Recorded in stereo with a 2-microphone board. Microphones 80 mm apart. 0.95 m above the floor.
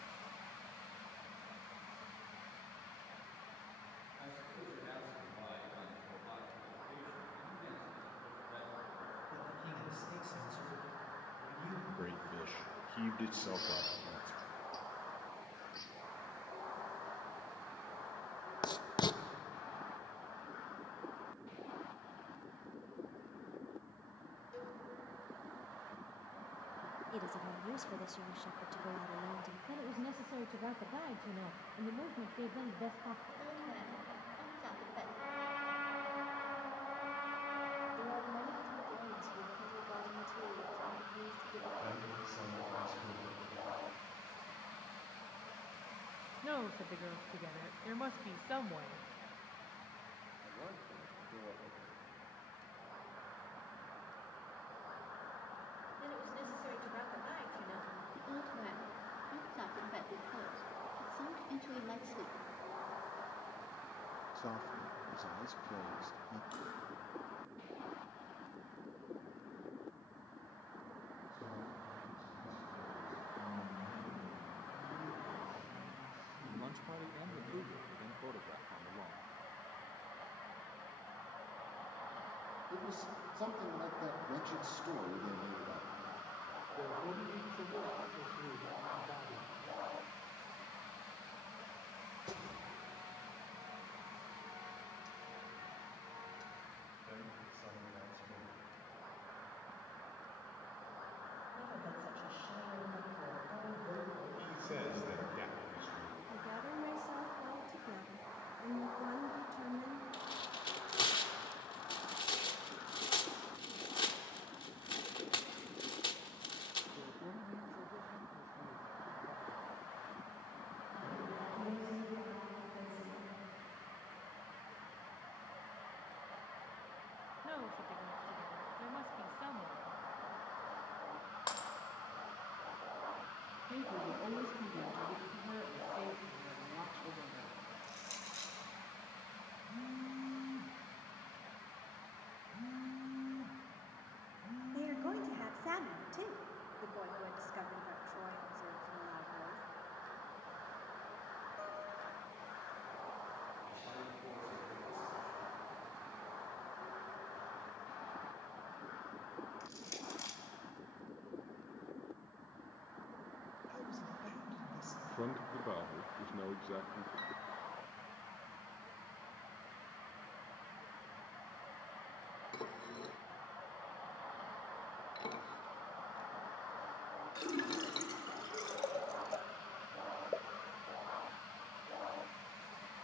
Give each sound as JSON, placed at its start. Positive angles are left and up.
{"t": 4.2, "sound": "a man speaking", "side_deg": 25, "distance_m": 7.5}
{"t": 9.3, "sound": "a man speaking", "side_deg": 80, "distance_m": 7.5}
{"t": 11.9, "sound": "a man speaking", "side_deg": 20, "distance_m": 1.4}
{"t": 13.4, "sound": "a squeak", "side_deg": 50, "distance_m": 1.5}
{"t": 18.6, "sound": "writing", "side_deg": 60, "distance_m": 0.5}
{"t": 24.5, "sound": "a cowbell", "side_deg": 10, "distance_m": 5.0}
{"t": 27.1, "sound": "a woman speaking", "side_deg": -5, "distance_m": 0.8}
{"t": 29.7, "sound": "a woman speaking", "side_deg": -60, "distance_m": 0.8}
{"t": 33.3, "sound": "a woman speaking", "side_deg": -10, "distance_m": 4.5}
{"t": 35.2, "sound": "a trumpet", "side_deg": 5, "distance_m": 9.5}
{"t": 38.0, "sound": "a woman speaking", "side_deg": 35, "distance_m": 2.0}
{"t": 41.8, "sound": "a man speaking", "side_deg": 55, "distance_m": 6.5}
{"t": 46.4, "sound": "a woman speaking", "side_deg": -20, "distance_m": 0.7}
{"t": 50.4, "sound": "a man speaking", "side_deg": -10, "distance_m": 1.7}
{"t": 56.0, "sound": "a woman speaking", "side_deg": 20, "distance_m": 4.0}
{"t": 58.1, "sound": "a woman speaking", "side_deg": 10, "distance_m": 1.9}
{"t": 64.3, "sound": "a man speaking", "side_deg": 50, "distance_m": 1.0}
{"t": 66.5, "sound": "tapping", "side_deg": 85, "distance_m": 8.0}
{"t": 71.3, "sound": "a man speaking", "side_deg": 45, "distance_m": 9.5}
{"t": 76.5, "sound": "a man speaking", "side_deg": -60, "distance_m": 0.6}
{"t": 82.7, "sound": "a man speaking", "side_deg": -70, "distance_m": 2.0}
{"t": 86.8, "sound": "a man speaking", "side_deg": 20, "distance_m": 2.5}
{"t": 92.3, "sound": "an alarm", "side_deg": -65, "distance_m": 4.5}
{"t": 97.0, "sound": "a man speaking", "side_deg": -25, "distance_m": 5.0}
{"t": 101.5, "sound": "a woman speaking", "side_deg": -15, "distance_m": 6.0}
{"t": 104.4, "sound": "a man speaking", "side_deg": -20, "distance_m": 5.5}
{"t": 106.3, "sound": "a woman speaking", "side_deg": -40, "distance_m": 1.2}
{"t": 110.1, "sound": "tearing paper", "side_deg": 80, "distance_m": 1.3}
{"t": 117.0, "sound": "a man speaking", "side_deg": -35, "distance_m": 0.7}
{"t": 120.9, "sound": "a woman speaking", "side_deg": 75, "distance_m": 5.5}
{"t": 127.4, "sound": "a woman speaking", "side_deg": -20, "distance_m": 1.2}
{"t": 131.5, "sound": "breaking glass", "side_deg": 70, "distance_m": 2.0}
{"t": 133.7, "sound": "a woman speaking", "side_deg": -25, "distance_m": 1.6}
{"t": 137.8, "sound": "crushing", "side_deg": 40, "distance_m": 6.0}
{"t": 139.7, "sound": "a phone buzzing", "side_deg": 25, "distance_m": 1.4}
{"t": 144.7, "sound": "a woman speaking", "side_deg": -40, "distance_m": 1.7}
{"t": 151.6, "sound": "a guitar", "side_deg": -25, "distance_m": 2.0}
{"t": 153.6, "sound": "a man speaking", "side_deg": 35, "distance_m": 7.0}
{"t": 159.6, "sound": "crushing", "side_deg": 40, "distance_m": 2.0}
{"t": 163.7, "sound": "a man speaking", "side_deg": 5, "distance_m": 4.0}
{"t": 165.1, "sound": "a man speaking", "side_deg": 15, "distance_m": 0.6}
{"t": 167.2, "sound": "a piano", "side_deg": -70, "distance_m": 2.5}
{"t": 172.5, "sound": "dishes clattering", "side_deg": 75, "distance_m": 0.5}
{"t": 177.3, "sound": "a splash", "side_deg": 60, "distance_m": 1.4}
{"t": 180.3, "sound": "a pop", "side_deg": 25, "distance_m": 1.0}